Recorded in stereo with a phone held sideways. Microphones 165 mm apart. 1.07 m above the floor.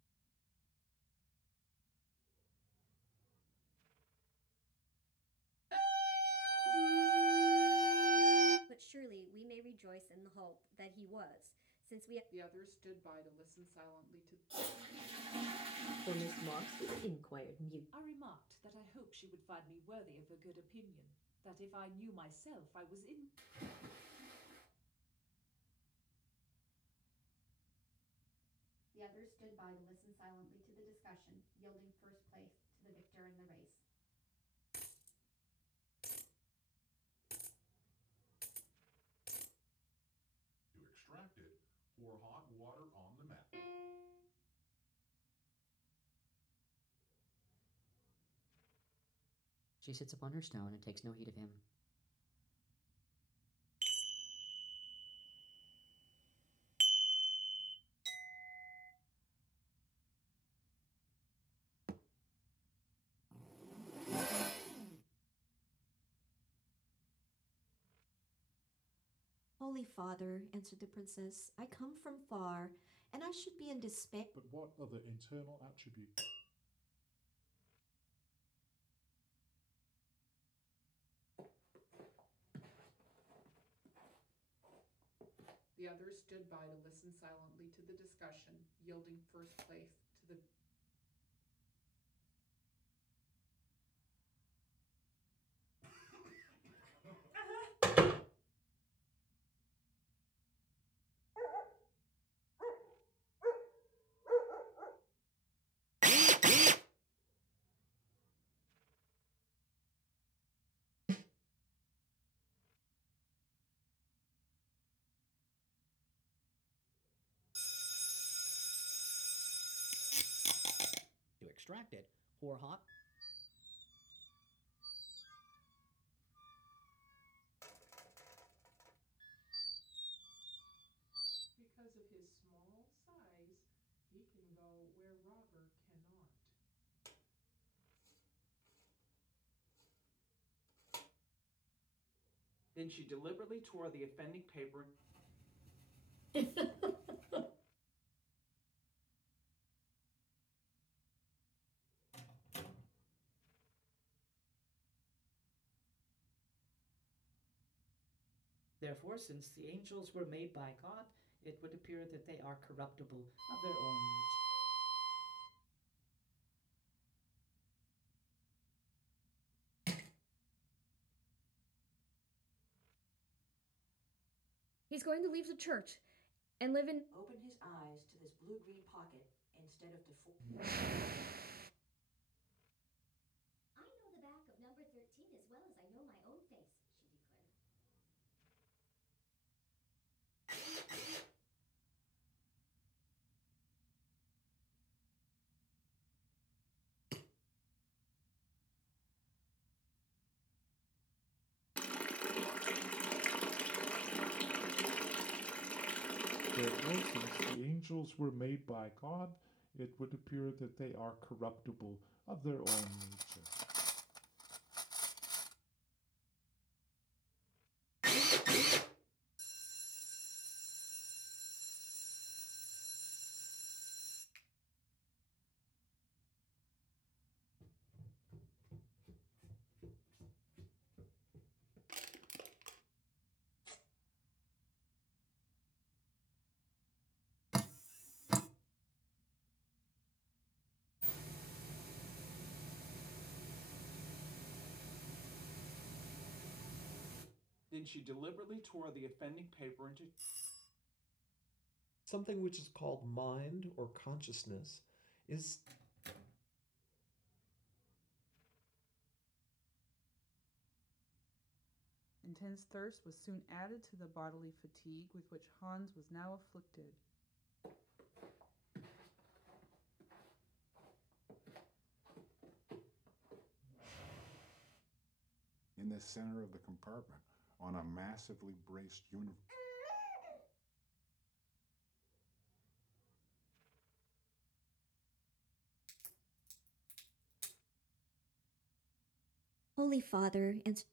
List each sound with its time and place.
5.7 s a scream: 70° right (ahead or behind), 4 m; by 8.6 s 45° right (ahead or behind), 1.0 m
8.7 s a woman speaking: 75° right (ahead or behind), 1.3 m
12.3 s a woman speaking: 70° right (ahead or behind), 3 m
14.5 s a toilet flushing: 35° right (ahead or behind), 2 m
16.1 s a woman speaking: 20° left (ahead or behind), 1.2 m
17.9 s a woman speaking: 40° right (ahead or behind), 2.5 m
23.4 s a splash: 60° right (ahead or behind), 7.5 m
28.9 s a woman speaking: 50° right (ahead or behind), 6 m
34.7 s a dropped coin: 65° left (ahead or behind), 1.8 m
40.7 s a man speaking: 55° right (ahead or behind), 7.5 m
43.5 s a piano: 45° right (ahead or behind), 6 m
49.8 s a man speaking: 20° left (ahead or behind), 1.2 m
53.8 s a chime: 45° right (ahead or behind), 0.6 m
58.0 s a clink: 85° right, 5 m
61.9 s a thud: 60° right (ahead or behind), 0.7 m
63.3 s a zipper: centre (ahead or behind), 0.5 m
69.6 s a woman speaking: centre (ahead or behind), 1.5 m
74.3 s a man speaking: 30° right (ahead or behind), 1.5 m
76.2 s tapping: 55° right (ahead or behind), 6 m
81.4 s footsteps: 70° right (ahead or behind), 4 m; by 85.6 s 40° right (ahead or behind), 4 m
85.8 s a woman speaking: 70° right (ahead or behind), 4 m
89.4 s tearing paper: 75° right (ahead or behind), 0.9 m
95.8 s laughter: 50° right (ahead or behind), 6 m
97.8 s a door slam: 10° right (ahead or behind), 3 m
101.4 s a dog barking: 15° left (ahead or behind), 1.3 m
106.0 s a drill: 50° right (ahead or behind), 0.6 m
111.1 s a snare drum: 55° right (ahead or behind), 1.1 m
117.5 s a bell: 40° right (ahead or behind), 6 m
119.9 s tape being pulled: 40° left (ahead or behind), 0.8 m
121.4 s a man speaking: 45° right (ahead or behind), 0.7 m
122.9 s a squeak: 15° left (ahead or behind), 0.7 m
129.2 s a squeak: 25° left (ahead or behind), 1.3 m
131.6 s a woman speaking: 70° right (ahead or behind), 8 m
137.1 s a squeak: 20° left (ahead or behind), 1.4 m
142.8 s a woman speaking: 10° right (ahead or behind), 2.5 m
144.9 s writing: 70° right (ahead or behind), 9.5 m
146.3 s a giggle: 30° right (ahead or behind), 2.5 m
152.1 s a microwave: 40° left (ahead or behind), 1.4 m
158.8 s a man speaking: 85° right, 2 m
163.4 s a violin: 65° right (ahead or behind), 3.5 m
169.9 s crushing: 70° right (ahead or behind), 2.5 m
174.9 s a woman speaking: 65° right (ahead or behind), 0.6 m
177.1 s a woman speaking: 65° right (ahead or behind), 9.5 m
180.4 s a whoosh: 65° right (ahead or behind), 0.5 m
183.8 s a woman speaking: 65° right (ahead or behind), 8.5 m
190.5 s a drill: 45° right (ahead or behind), 6.5 m
197.1 s breaking glass: 65° right (ahead or behind), 3.5 m
201.8 s a running tap: 10° left (ahead or behind), 0.7 m
206.6 s a man speaking: 25° left (ahead or behind), 0.9 m
212.7 s cutlery clinking: 25° left (ahead or behind), 0.6 m
218.0 s a drill: 60° right (ahead or behind), 4.5 m
219.4 s a bell: 20° right (ahead or behind), 1.5 m
224.3 s a finger snap: 70° right (ahead or behind), 3 m
227.6 s running footsteps: 40° right (ahead or behind), 7.5 m; by 231.8 s 60° right (ahead or behind), 5 m
231.9 s crushing: 50° right (ahead or behind), 1.0 m
233.7 s tearing paper: 25° left (ahead or behind), 1.3 m
237.5 s dripping: centre (ahead or behind), 0.8 m
241.0 s a hiss: 65° right (ahead or behind), 6 m
247.7 s a woman speaking: 30° right (ahead or behind), 2.0 m
250.2 s a doorbell: 40° right (ahead or behind), 7 m
252.1 s a man speaking: 50° left (ahead or behind), 1.3 m
255.7 s a microwave: 80° right, 1.0 m
262.2 s a woman speaking: 20° left (ahead or behind), 1.1 m
267.6 s footsteps: 80° right, 5.5 m; by 273.5 s 60° right (ahead or behind), 7 m
273.6 s a whoosh: 55° right (ahead or behind), 4.5 m
275.8 s a man speaking: 20° right (ahead or behind), 1.1 m
279.5 s a baby crying: 55° right (ahead or behind), 3 m
285.9 s a crack: 70° right (ahead or behind), 5.5 m
289.8 s a woman speaking: 60° right (ahead or behind), 0.5 m